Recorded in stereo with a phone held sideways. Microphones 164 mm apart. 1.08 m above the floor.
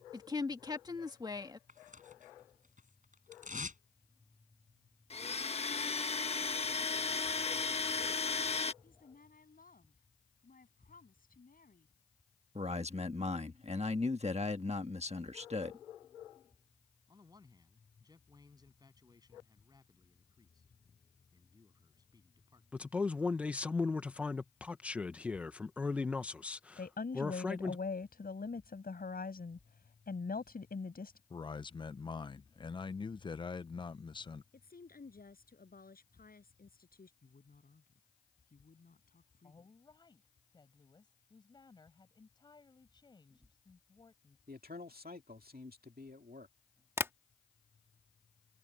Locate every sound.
0.1 s a woman speaking: 25° right (ahead or behind)
1.7 s tearing paper: 55° right (ahead or behind)
5.1 s a blender: 40° left (ahead or behind)
8.8 s a woman speaking: 70° left (ahead or behind)
12.6 s a man speaking: 45° right (ahead or behind)
17.1 s a man speaking: 25° right (ahead or behind)
22.7 s a man speaking: 10° right (ahead or behind)
26.8 s a woman speaking: 75° left (ahead or behind)
31.3 s a man speaking: 30° left (ahead or behind)
34.5 s a woman speaking: 75° left (ahead or behind)
37.2 s a man speaking: 65° left (ahead or behind)
39.4 s a woman speaking: 30° left (ahead or behind)
44.5 s a man speaking: 85° right
47.0 s tapping: 15° right (ahead or behind)